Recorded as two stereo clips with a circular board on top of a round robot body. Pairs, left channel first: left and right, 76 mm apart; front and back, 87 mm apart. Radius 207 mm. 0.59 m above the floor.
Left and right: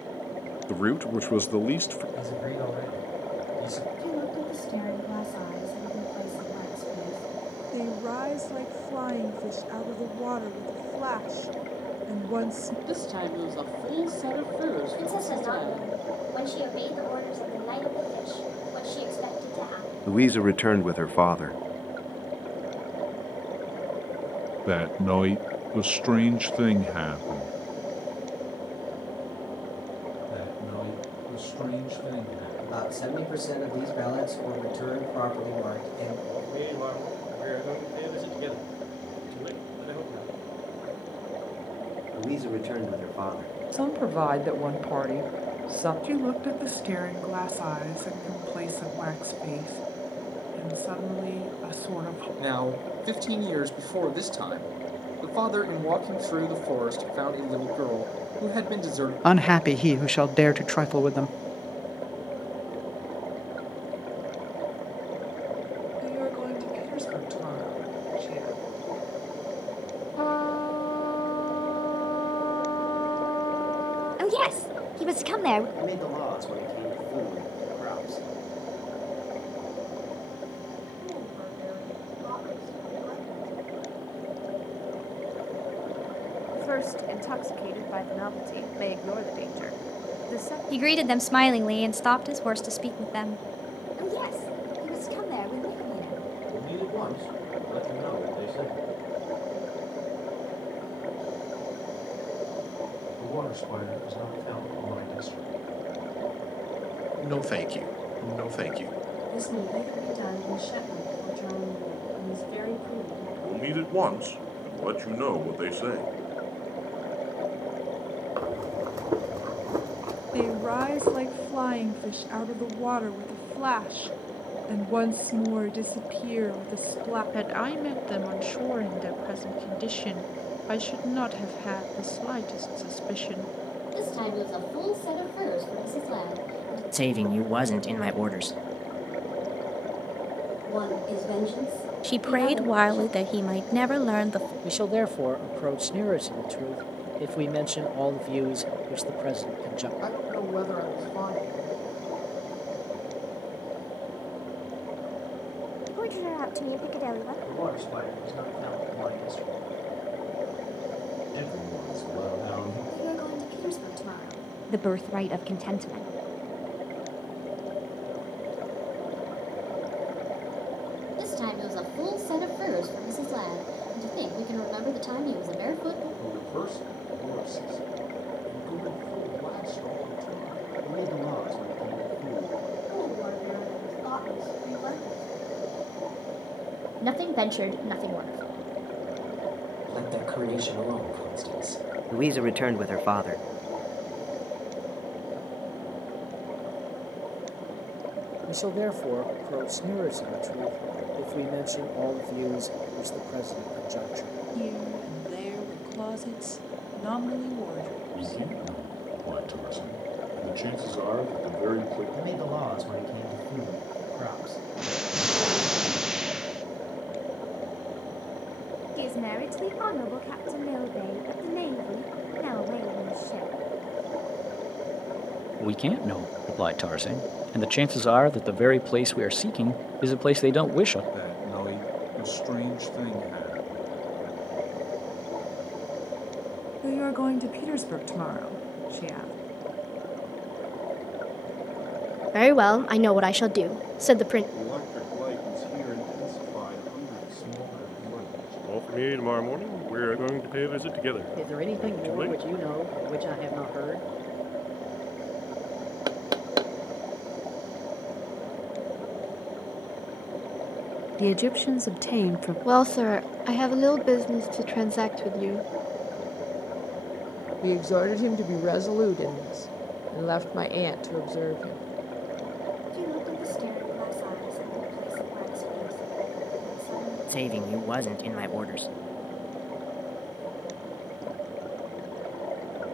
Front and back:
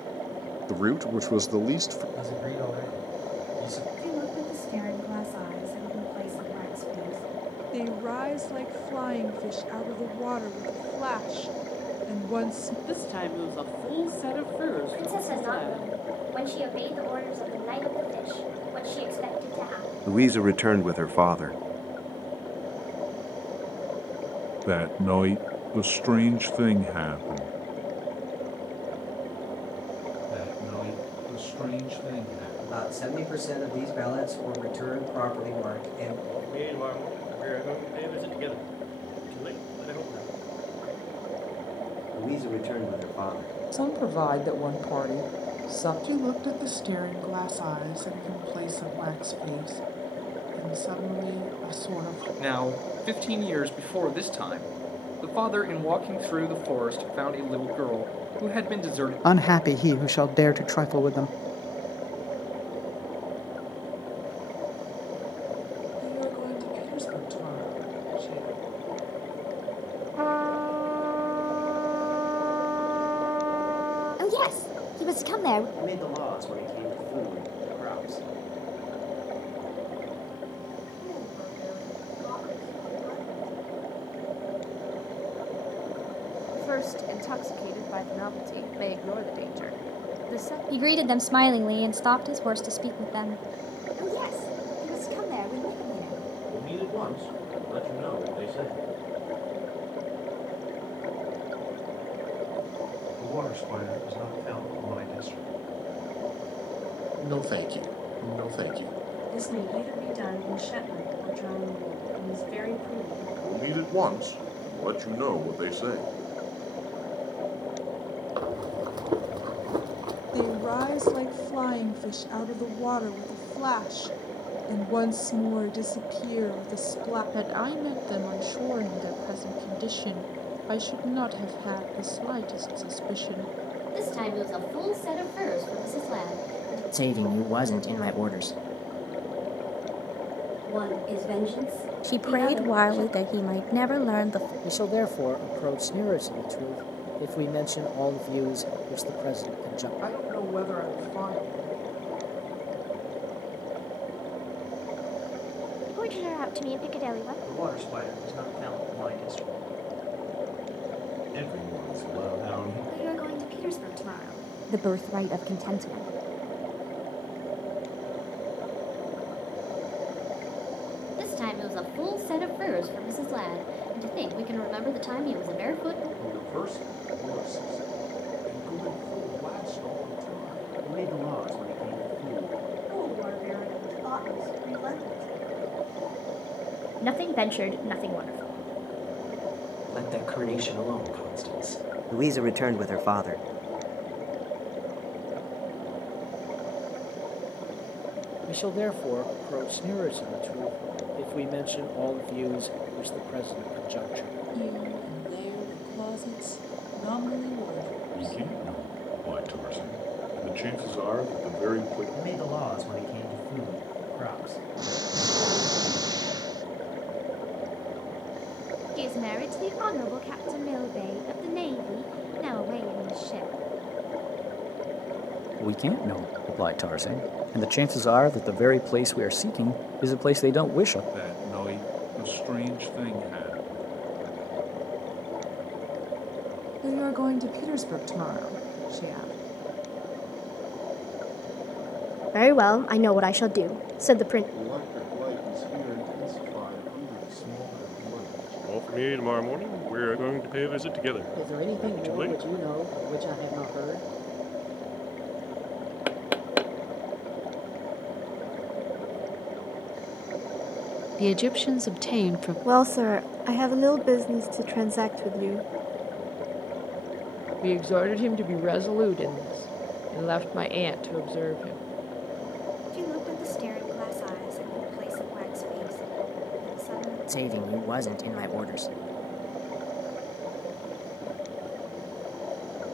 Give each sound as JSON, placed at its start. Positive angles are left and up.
{"t": 0.7, "sound": "a man speaking", "azimuth_deg": 145, "distance_m": 0.7}
{"t": 2.1, "sound": "a man speaking", "azimuth_deg": 130, "distance_m": 4.5}
{"t": 4.0, "sound": "a woman speaking", "azimuth_deg": 115, "distance_m": 8.0}
{"t": 7.7, "sound": "a woman speaking", "azimuth_deg": -100, "distance_m": 0.7}
{"t": 12.9, "sound": "a woman speaking", "azimuth_deg": -70, "distance_m": 2.0}
{"t": 14.9, "sound": "a woman speaking", "azimuth_deg": 110, "distance_m": 5.0}
{"t": 20.1, "sound": "a man speaking", "azimuth_deg": 135, "distance_m": 0.7}
{"t": 24.7, "sound": "a man speaking", "azimuth_deg": -150, "distance_m": 0.5}
{"t": 30.3, "sound": "a man speaking", "azimuth_deg": 100, "distance_m": 5.5}
{"t": 32.6, "sound": "a man speaking", "azimuth_deg": 80, "distance_m": 4.5}
{"t": 36.3, "sound": "a man speaking", "azimuth_deg": -70, "distance_m": 3.5}
{"t": 42.2, "sound": "a man speaking", "azimuth_deg": -55, "distance_m": 2.5}
{"t": 43.7, "sound": "a woman speaking", "azimuth_deg": -20, "distance_m": 1.7}
{"t": 46.0, "sound": "a woman speaking", "azimuth_deg": -155, "distance_m": 1.5}
{"t": 52.4, "sound": "a man speaking", "azimuth_deg": -105, "distance_m": 1.4}
{"t": 59.2, "sound": "a man speaking", "azimuth_deg": 10, "distance_m": 0.7}
{"t": 66.0, "sound": "a woman speaking", "azimuth_deg": -15, "distance_m": 3.5}
{"t": 70.2, "sound": "a trumpet", "azimuth_deg": 115, "distance_m": 0.6}
{"t": 74.2, "sound": "a woman speaking", "azimuth_deg": -15, "distance_m": 0.9}
{"t": 75.8, "sound": "a man speaking", "azimuth_deg": 50, "distance_m": 3.0}
{"t": 81.0, "sound": "a woman speaking", "azimuth_deg": -50, "distance_m": 3.5}
{"t": 86.5, "sound": "a woman speaking", "azimuth_deg": 40, "distance_m": 1.1}
{"t": 90.7, "sound": "a woman speaking", "azimuth_deg": 175, "distance_m": 0.9}
{"t": 94.0, "sound": "a woman speaking", "azimuth_deg": 130, "distance_m": 2.5}
{"t": 96.4, "sound": "a man speaking", "azimuth_deg": 95, "distance_m": 4.5}
{"t": 103.2, "sound": "a man speaking", "azimuth_deg": 110, "distance_m": 5.0}
{"t": 107.2, "sound": "a man speaking", "azimuth_deg": 170, "distance_m": 1.7}
{"t": 109.3, "sound": "a woman speaking", "azimuth_deg": 80, "distance_m": 6.5}
{"t": 113.3, "sound": "a man speaking", "azimuth_deg": -140, "distance_m": 1.5}
{"t": 118.4, "sound": "breathing", "azimuth_deg": -140, "distance_m": 0.6}
{"t": 120.3, "sound": "a woman speaking", "azimuth_deg": -25, "distance_m": 1.3}
{"t": 127.3, "sound": "a woman speaking", "azimuth_deg": 165, "distance_m": 0.8}
{"t": 133.9, "sound": "a woman speaking", "azimuth_deg": 90, "distance_m": 6.0}
{"t": 136.9, "sound": "a man speaking", "azimuth_deg": 0, "distance_m": 1.2}
{"t": 140.7, "sound": "a woman speaking", "azimuth_deg": 75, "distance_m": 5.0}
{"t": 142.0, "sound": "a woman speaking", "azimuth_deg": -5, "distance_m": 0.7}
{"t": 144.6, "sound": "a man speaking", "azimuth_deg": -15, "distance_m": 0.7}
{"t": 150.0, "sound": "a woman speaking", "azimuth_deg": 65, "distance_m": 3.5}
{"t": 155.9, "sound": "a woman speaking", "azimuth_deg": 75, "distance_m": 0.8}
{"t": 157.5, "sound": "a man speaking", "azimuth_deg": 85, "distance_m": 8.0}
{"t": 161.3, "sound": "a man speaking", "azimuth_deg": 110, "distance_m": 6.5}
{"t": 162.9, "sound": "a woman speaking", "azimuth_deg": 80, "distance_m": 3.0}
{"t": 164.7, "sound": "a woman speaking", "azimuth_deg": 165, "distance_m": 0.8}
{"t": 171.2, "sound": "a woman speaking", "azimuth_deg": -105, "distance_m": 2.5}
{"t": 176.2, "sound": "a man speaking", "azimuth_deg": 95, "distance_m": 6.0}
{"t": 180.8, "sound": "a man speaking", "azimuth_deg": 120, "distance_m": 7.5}
{"t": 182.9, "sound": "a woman speaking", "azimuth_deg": 115, "distance_m": 7.0}
{"t": 187.0, "sound": "a woman speaking", "azimuth_deg": -65, "distance_m": 1.3}
{"t": 189.9, "sound": "a woman speaking", "azimuth_deg": -80, "distance_m": 3.0}
{"t": 192.1, "sound": "a man speaking", "azimuth_deg": -150, "distance_m": 0.8}
{"t": 198.5, "sound": "a man speaking", "azimuth_deg": -70, "distance_m": 1.0}
{"t": 204.5, "sound": "a woman speaking", "azimuth_deg": 10, "distance_m": 2.0}
{"t": 208.1, "sound": "a man speaking", "azimuth_deg": -110, "distance_m": 2.5}
{"t": 212.1, "sound": "a man speaking", "azimuth_deg": -60, "distance_m": 5.0}
{"t": 214.8, "sound": "an explosion", "azimuth_deg": -170, "distance_m": 1.0}
{"t": 219.0, "sound": "a woman speaking", "azimuth_deg": 105, "distance_m": 1.0}
{"t": 225.6, "sound": "a man speaking", "azimuth_deg": 20, "distance_m": 0.6}
{"t": 231.1, "sound": "a man speaking", "azimuth_deg": 115, "distance_m": 1.8}
{"t": 236.8, "sound": "a woman speaking", "azimuth_deg": 140, "distance_m": 1.1}
{"t": 242.3, "sound": "a woman speaking", "azimuth_deg": 0, "distance_m": 0.7}
{"t": 244.5, "sound": "a man speaking", "azimuth_deg": 145, "distance_m": 1.7}
{"t": 247.3, "sound": "a man speaking", "azimuth_deg": 80, "distance_m": 7.0}
{"t": 248.7, "sound": "a man speaking", "azimuth_deg": 75, "distance_m": 0.7}
{"t": 251.4, "sound": "a man speaking", "azimuth_deg": -160, "distance_m": 0.8}
{"t": 256.1, "sound": "knocking", "azimuth_deg": -110, "distance_m": 0.5}
{"t": 261.2, "sound": "a woman speaking", "azimuth_deg": 75, "distance_m": 0.8}
{"t": 262.6, "sound": "a woman speaking", "azimuth_deg": 155, "distance_m": 0.6}
{"t": 267.6, "sound": "a woman speaking", "azimuth_deg": 70, "distance_m": 0.6}
{"t": 272.9, "sound": "a woman speaking", "azimuth_deg": -90, "distance_m": 2.0}
{"t": 277.3, "sound": "a man speaking", "azimuth_deg": 30, "distance_m": 0.7}